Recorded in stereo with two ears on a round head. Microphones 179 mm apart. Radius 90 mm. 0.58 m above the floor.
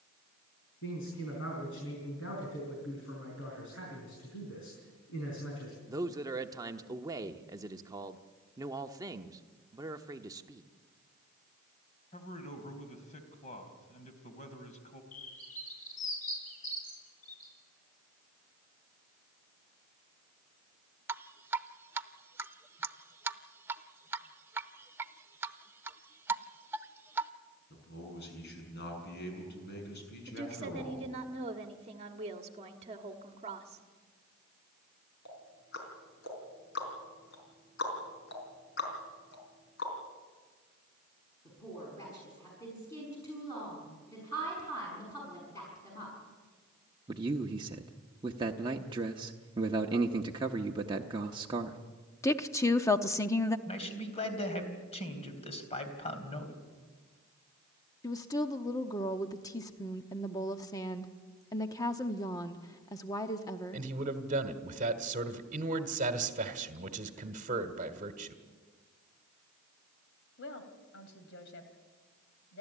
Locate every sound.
0.8 s a man speaking: 70° left (ahead or behind), 5 m
5.9 s a man speaking: 20° right (ahead or behind), 0.9 m
12.1 s a man speaking: 35° left (ahead or behind), 3.5 m
15.1 s a bird: 40° left (ahead or behind), 6.5 m
21.1 s dripping: 10° right (ahead or behind), 0.7 m
27.7 s a man speaking: 55° left (ahead or behind), 7 m
30.3 s a woman speaking: 30° right (ahead or behind), 1.5 m
35.2 s ticking: 55° left (ahead or behind), 4.5 m
41.5 s a woman speaking: 15° left (ahead or behind), 6.5 m
47.1 s a man speaking: 25° right (ahead or behind), 0.9 m
52.2 s a woman speaking: 15° left (ahead or behind), 0.7 m
53.7 s a man speaking: 30° left (ahead or behind), 3.5 m
58.0 s a woman speaking: 15° left (ahead or behind), 0.9 m
63.7 s a man speaking: 40° right (ahead or behind), 1.6 m
70.4 s a woman speaking: 65° left (ahead or behind), 3 m